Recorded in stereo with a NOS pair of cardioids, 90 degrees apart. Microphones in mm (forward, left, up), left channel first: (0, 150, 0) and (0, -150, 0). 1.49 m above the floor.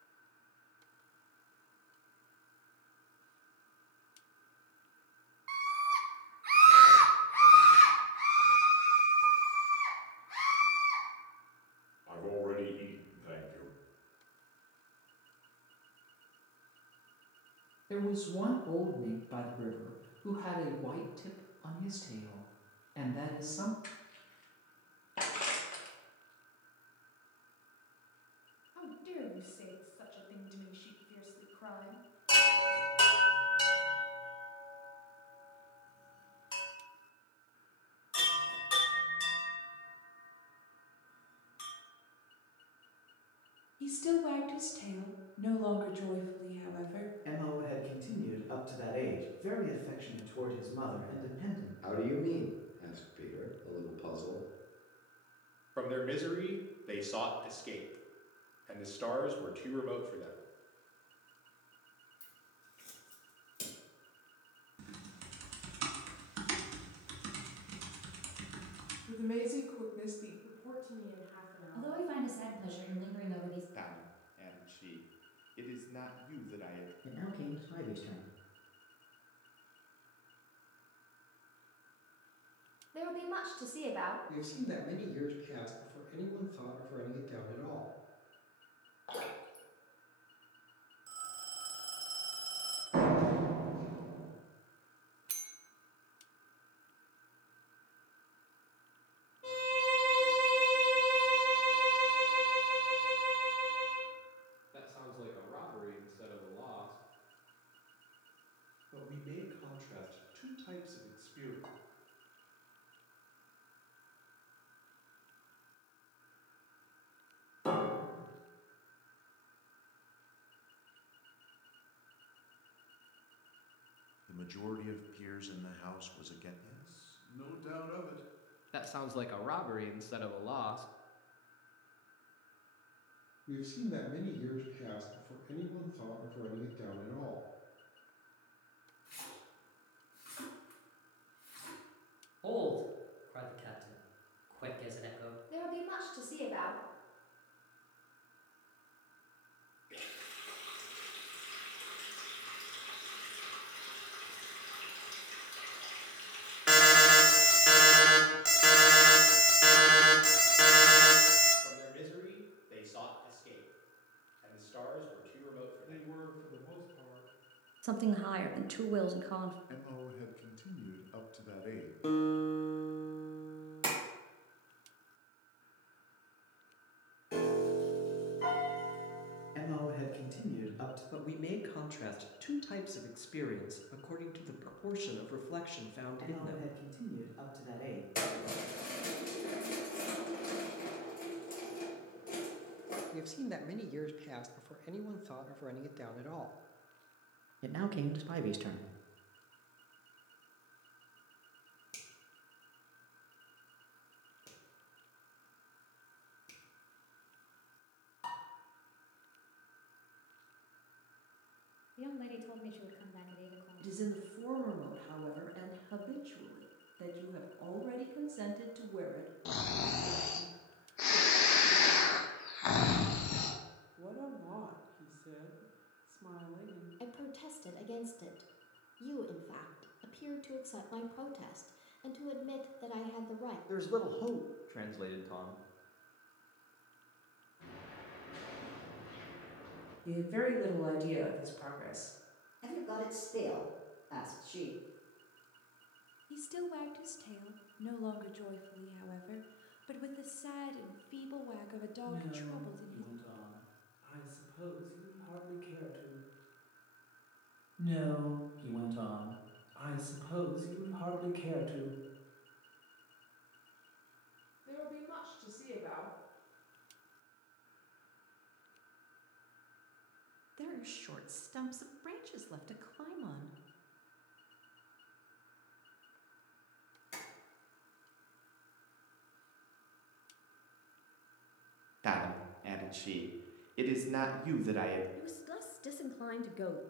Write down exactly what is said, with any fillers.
I've already eaten, thank you. There was one old mink by the river who had a white tip on his tail, and that is some... How dare you say such a thing to me, she fiercely cried. He still wagged his tail, no longer joyfully, however. Emmo had continued up to that age, very affectionate toward his mother and dependent. How do you mean? Asked Peter, a little puzzled. From their misery, they sought escape, and the stars were too remote for them. With amazing quickness, the report to me in half an hour. Although I find a sad pleasure in lingering over these... Down, and she. It is not you that I have... It now came to Ivy's turn. There will be much to see about. We have seen that many years pass before anyone thought of writing it down at all. That sounds like a robbery instead of a loss. But we may contrast two types of experience. The majority of peers in the House was against. Yes, no doubt of it. That sounds like a robbery instead of a loss. We have seen that many years pass before anyone thought of writing it down at all. Hold! Cried the captain, quick as an echo. There will be much to see about. Something higher than two wills in conflict. Emmo had continued up to that age. Emmo had continued up to, but we may contrast two types of experience according to the proportion of reflection found in them. Emmo had continued up to that age. We have seen that many years passed before anyone thought of writing it down at all. It now came to Spivey's turn. The young lady told me she would come back at eight o'clock. It is in the former mode, however, and habitually, that you have already consented to wear it. What a lot, he said, smiling. I protested against it. You, in fact, appeared to accept my protest and to admit that I had the right. There's little hope, translated Tom. He had very little idea of his progress. Have you got it still? Asked she. He still wagged his tail, no longer joyfully, however, but with the sad and feeble wag of a dog no, troubled in his... Went on. I suppose you hardly care to... No, he went on. I suppose you would hardly care to... There will be much to see about. There are short stumps of branches left to climb on. Madam, added she, it is not you that I am... He was thus disinclined to go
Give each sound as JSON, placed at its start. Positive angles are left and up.
{"t": 5.5, "sound": "a scream", "azimuth_deg": -65, "distance_m": 1.0}
{"t": 12.1, "sound": "a man speaking", "azimuth_deg": 50, "distance_m": 2.0}
{"t": 17.9, "sound": "a woman speaking", "azimuth_deg": 15, "distance_m": 0.9}
{"t": 23.8, "sound": "crushing", "azimuth_deg": 25, "distance_m": 1.3}
{"t": 28.8, "sound": "a woman speaking", "azimuth_deg": 65, "distance_m": 1.2}
{"t": 32.3, "sound": "a chime", "azimuth_deg": 15, "distance_m": 1.7}
{"t": 38.1, "sound": "a chime", "azimuth_deg": 70, "distance_m": 2.0}
{"t": 43.8, "sound": "a woman speaking", "azimuth_deg": 65, "distance_m": 1.2}
{"t": 47.2, "sound": "a man speaking", "azimuth_deg": 25, "distance_m": 1.6}
{"t": 51.8, "sound": "a man speaking", "azimuth_deg": 30, "distance_m": 1.4}
{"t": 55.8, "sound": "a man speaking", "azimuth_deg": 0, "distance_m": 1.3}
{"t": 62.2, "sound": "scissors", "azimuth_deg": 70, "distance_m": 2.0}
{"t": 64.8, "sound": "typing on a keyboard", "azimuth_deg": -60, "distance_m": 0.9}
{"t": 69.1, "sound": "a woman speaking", "azimuth_deg": 5, "distance_m": 1.5}
{"t": 70.4, "sound": "a woman speaking", "azimuth_deg": 25, "distance_m": 1.5}
{"t": 71.7, "sound": "a woman speaking", "azimuth_deg": -60, "distance_m": 1.4}
{"t": 73.7, "sound": "a man speaking", "azimuth_deg": 25, "distance_m": 0.8}
{"t": 77.0, "sound": "a man speaking", "azimuth_deg": 45, "distance_m": 0.7}
{"t": 82.9, "sound": "a woman speaking", "azimuth_deg": -5, "distance_m": 0.9}
{"t": 84.3, "sound": "a man speaking", "azimuth_deg": 65, "distance_m": 2.0}
{"t": 89.1, "sound": "dripping", "azimuth_deg": 40, "distance_m": 1.4}
{"t": 91.1, "sound": "a phone ringing", "azimuth_deg": -35, "distance_m": 1.2}
{"t": 92.9, "sound": "a door slam", "azimuth_deg": -35, "distance_m": 1.0}
{"t": 95.3, "sound": "a bell", "azimuth_deg": -65, "distance_m": 0.6}
{"t": 99.4, "sound": "a violin", "azimuth_deg": 25, "distance_m": 1.6}
{"t": 104.7, "sound": "a man speaking", "azimuth_deg": 5, "distance_m": 1.7}
{"t": 108.9, "sound": "a man speaking", "azimuth_deg": -30, "distance_m": 1.2}
{"t": 111.6, "sound": "a clink", "azimuth_deg": -5, "distance_m": 1.8}
{"t": 117.7, "sound": "a piano", "azimuth_deg": 5, "distance_m": 1.3}
{"t": 124.3, "sound": "a man speaking", "azimuth_deg": 55, "distance_m": 0.6}
{"t": 126.6, "sound": "a man speaking", "azimuth_deg": 60, "distance_m": 1.0}
{"t": 128.7, "sound": "a man speaking", "azimuth_deg": 55, "distance_m": 0.5}
{"t": 133.5, "sound": "a man speaking", "azimuth_deg": 25, "distance_m": 1.0}
{"t": 139.1, "sound": "a splash", "azimuth_deg": 30, "distance_m": 1.6}
{"t": 142.4, "sound": "a man speaking", "azimuth_deg": -35, "distance_m": 1.3}
{"t": 145.5, "sound": "a woman speaking", "azimuth_deg": 30, "distance_m": 2.0}
{"t": 149.9, "sound": "a running tap", "azimuth_deg": 25, "distance_m": 1.9}
{"t": 156.7, "sound": "an alarm", "azimuth_deg": -5, "distance_m": 1.4}
{"t": 161.6, "sound": "a man speaking", "azimuth_deg": 25, "distance_m": 2.0}
{"t": 165.8, "sound": "a man speaking", "azimuth_deg": 15, "distance_m": 1.3}
{"t": 167.8, "sound": "a woman speaking", "azimuth_deg": -55, "distance_m": 0.6}
{"t": 169.7, "sound": "a man speaking", "azimuth_deg": 50, "distance_m": 0.7}
{"t": 172.0, "sound": "a guitar", "azimuth_deg": 20, "distance_m": 0.6}
{"t": 173.8, "sound": "tapping", "azimuth_deg": -15, "distance_m": 1.3}
{"t": 177.3, "sound": "a piano", "azimuth_deg": 30, "distance_m": 1.9}
{"t": 179.6, "sound": "a man speaking", "azimuth_deg": 45, "distance_m": 1.3}
{"t": 181.1, "sound": "a man speaking", "azimuth_deg": 40, "distance_m": 0.7}
{"t": 186.2, "sound": "a man speaking", "azimuth_deg": 10, "distance_m": 1.8}
{"t": 188.2, "sound": "keys jangling", "azimuth_deg": 30, "distance_m": 1.0}
{"t": 193.1, "sound": "a man speaking", "azimuth_deg": 0, "distance_m": 0.5}
{"t": 197.6, "sound": "a man speaking", "azimuth_deg": -55, "distance_m": 0.6}
{"t": 201.9, "sound": "a finger snap", "azimuth_deg": 10, "distance_m": 1.2}
{"t": 208.2, "sound": "dishes clattering", "azimuth_deg": 70, "distance_m": 1.5}
{"t": 212.0, "sound": "a woman speaking", "azimuth_deg": 25, "distance_m": 0.8}
{"t": 213.8, "sound": "a woman speaking", "azimuth_deg": -65, "distance_m": 0.7}
{"t": 219.4, "sound": "snoring", "azimuth_deg": 70, "distance_m": 0.5}
{"t": 224.0, "sound": "a woman speaking", "azimuth_deg": -20, "distance_m": 0.8}
{"t": 227.0, "sound": "a woman speaking", "azimuth_deg": 20, "distance_m": 0.7}
{"t": 233.7, "sound": "a man speaking", "azimuth_deg": 10, "distance_m": 0.7}
{"t": 237.6, "sound": "an explosion", "azimuth_deg": 60, "distance_m": 1.6}
{"t": 240.1, "sound": "a woman speaking", "azimuth_deg": 10, "distance_m": 1.6}
{"t": 242.6, "sound": "a man speaking", "azimuth_deg": 15, "distance_m": 1.9}
{"t": 246.3, "sound": "a woman speaking", "azimuth_deg": 55, "distance_m": 0.6}
{"t": 252.1, "sound": "a man speaking", "azimuth_deg": 30, "distance_m": 1.8}
{"t": 257.8, "sound": "a man speaking", "azimuth_deg": -15, "distance_m": 1.5}
{"t": 264.7, "sound": "a woman speaking", "azimuth_deg": 40, "distance_m": 1.2}
{"t": 270.6, "sound": "a woman speaking", "azimuth_deg": -65, "distance_m": 0.6}
{"t": 277.1, "sound": "tapping", "azimuth_deg": 35, "distance_m": 1.5}
{"t": 282.0, "sound": "a man speaking", "azimuth_deg": -70, "distance_m": 0.7}
{"t": 285.2, "sound": "a woman speaking", "azimuth_deg": 40, "distance_m": 0.5}